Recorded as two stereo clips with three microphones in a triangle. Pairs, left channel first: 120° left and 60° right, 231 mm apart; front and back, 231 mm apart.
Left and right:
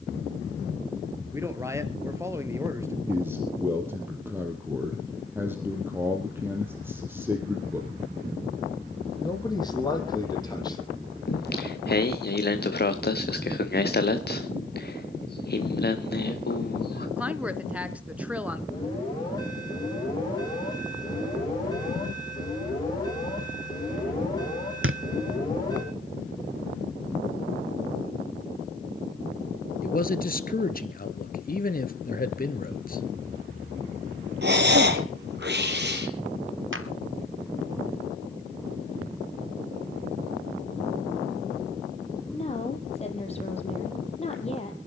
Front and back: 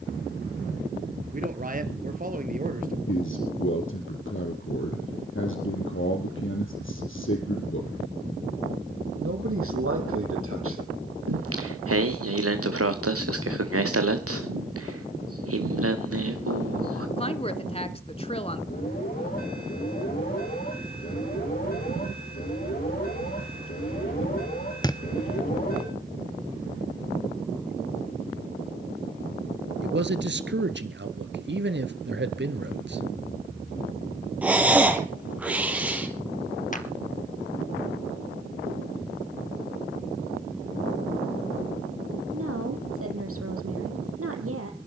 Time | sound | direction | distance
1.3 | a man speaking | 135° right | 2 m
3.1 | a man speaking | 20° left | 3 m
9.2 | a man speaking | 170° right | 5.5 m
11.3 | singing | 165° left | 2.5 m
17.2 | a woman speaking | 15° left | 1.1 m
18.7 | an alarm | 45° left | 8.5 m
24.8 | a thud | 70° right | 0.6 m
29.8 | a man speaking | 160° left | 1.8 m
34.4 | breathing | 95° right | 3 m
36.7 | a clap | 50° right | 2.0 m
42.3 | a woman speaking | straight behind | 4 m